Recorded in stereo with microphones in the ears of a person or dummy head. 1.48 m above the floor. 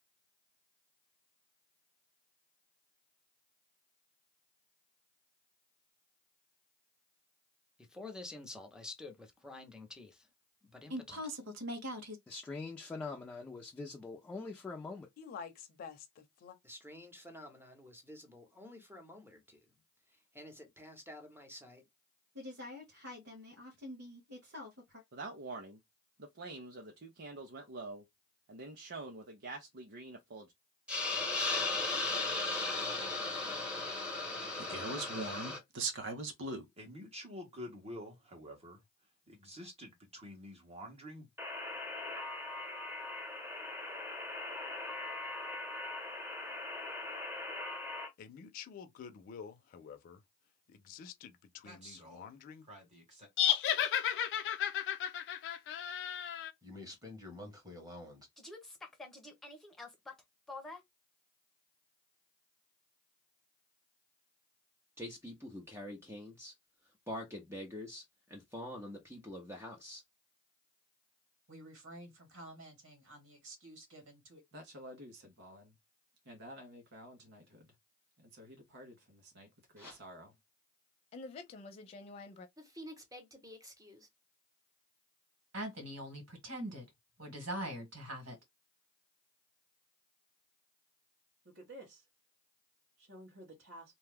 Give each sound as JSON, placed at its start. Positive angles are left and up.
{"t": 7.8, "sound": "a man speaking", "side_deg": -5, "distance_m": 0.8}
{"t": 10.9, "sound": "a woman speaking", "side_deg": -70, "distance_m": 1.0}
{"t": 12.3, "sound": "a man speaking", "side_deg": 10, "distance_m": 0.5}
{"t": 15.2, "sound": "a woman speaking", "side_deg": 55, "distance_m": 0.7}
{"t": 16.6, "sound": "a man speaking", "side_deg": -10, "distance_m": 0.9}
{"t": 22.4, "sound": "a woman speaking", "side_deg": -65, "distance_m": 0.9}
{"t": 25.1, "sound": "a man speaking", "side_deg": -60, "distance_m": 0.5}
{"t": 30.9, "sound": "a hiss", "side_deg": -5, "distance_m": 1.0}
{"t": 34.6, "sound": "a man speaking", "side_deg": -70, "distance_m": 0.9}
{"t": 36.8, "sound": "a man speaking", "side_deg": -35, "distance_m": 1.2}
{"t": 41.4, "sound": "a buzzer", "side_deg": -15, "distance_m": 1.1}
{"t": 48.2, "sound": "a man speaking", "side_deg": 50, "distance_m": 0.6}
{"t": 51.6, "sound": "a man speaking", "side_deg": -35, "distance_m": 1.5}
{"t": 53.4, "sound": "laughter", "side_deg": 65, "distance_m": 0.7}
{"t": 56.6, "sound": "a man speaking", "side_deg": -20, "distance_m": 1.3}
{"t": 58.4, "sound": "a woman speaking", "side_deg": 5, "distance_m": 0.8}
{"t": 65.0, "sound": "a man speaking", "side_deg": -15, "distance_m": 0.6}
{"t": 71.5, "sound": "a woman speaking", "side_deg": -75, "distance_m": 1.7}
{"t": 74.5, "sound": "a man speaking", "side_deg": -60, "distance_m": 1.0}
{"t": 79.8, "sound": "a whoosh", "side_deg": -10, "distance_m": 1.1}
{"t": 81.1, "sound": "a woman speaking", "side_deg": 35, "distance_m": 0.8}
{"t": 82.6, "sound": "a woman speaking", "side_deg": -20, "distance_m": 1.0}
{"t": 85.5, "sound": "a woman speaking", "side_deg": -75, "distance_m": 1.8}
{"t": 91.5, "sound": "a woman speaking", "side_deg": -60, "distance_m": 1.2}